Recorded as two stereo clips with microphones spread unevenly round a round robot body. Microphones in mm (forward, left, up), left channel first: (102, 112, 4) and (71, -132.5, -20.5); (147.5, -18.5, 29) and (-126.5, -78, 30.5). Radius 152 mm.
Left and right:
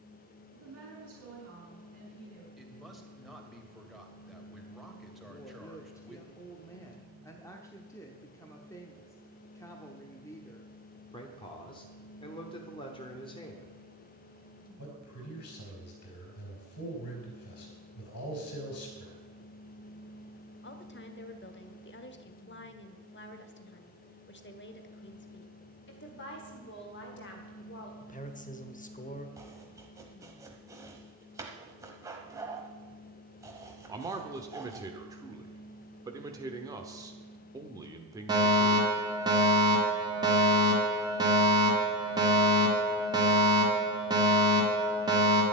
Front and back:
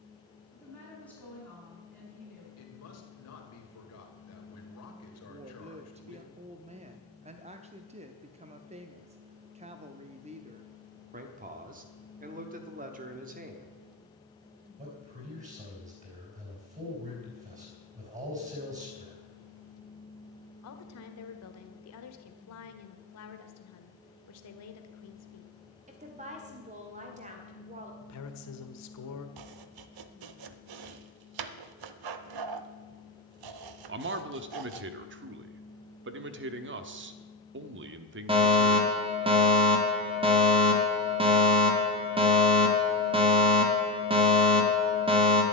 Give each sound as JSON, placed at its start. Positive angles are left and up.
{"t": 0.5, "sound": "a woman speaking", "azimuth_deg": -85, "distance_m": 5.0}
{"t": 2.6, "sound": "a man speaking", "azimuth_deg": -10, "distance_m": 2.5}
{"t": 5.3, "sound": "a woman speaking", "azimuth_deg": 160, "distance_m": 0.8}
{"t": 11.1, "sound": "a man speaking", "azimuth_deg": 150, "distance_m": 1.1}
{"t": 14.8, "sound": "a man speaking", "azimuth_deg": 125, "distance_m": 4.0}
{"t": 20.6, "sound": "a woman speaking", "azimuth_deg": 40, "distance_m": 1.5}
{"t": 25.9, "sound": "a woman speaking", "azimuth_deg": 130, "distance_m": 1.9}
{"t": 28.0, "sound": "a man speaking", "azimuth_deg": 25, "distance_m": 1.5}
{"t": 29.4, "sound": "chopping", "azimuth_deg": 180, "distance_m": 0.7}
{"t": 33.9, "sound": "a man speaking", "azimuth_deg": -160, "distance_m": 1.0}
{"t": 38.3, "sound": "a fire alarm", "azimuth_deg": -125, "distance_m": 1.9}